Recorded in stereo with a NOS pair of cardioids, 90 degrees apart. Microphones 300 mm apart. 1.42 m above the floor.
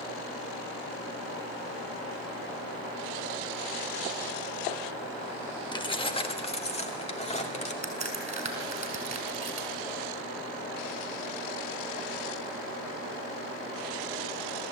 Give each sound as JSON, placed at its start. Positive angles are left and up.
{"t": 5.7, "sound": "keys jangling", "azimuth_deg": 15, "distance_m": 1.4}
{"t": 7.8, "sound": "a crack", "azimuth_deg": -20, "distance_m": 6.5}